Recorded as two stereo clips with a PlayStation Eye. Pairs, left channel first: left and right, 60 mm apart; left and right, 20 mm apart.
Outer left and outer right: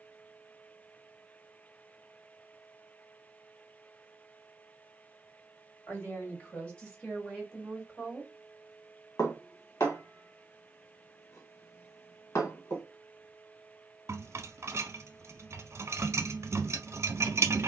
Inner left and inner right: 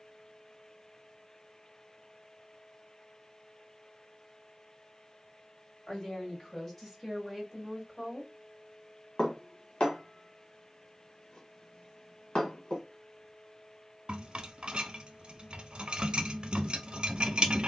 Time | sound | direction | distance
5.9 | a woman speaking | 35° left (ahead or behind) | 1.7 m
9.2 | dishes clattering | 50° left (ahead or behind) | 1.6 m
14.1 | a rattle | 50° right (ahead or behind) | 0.8 m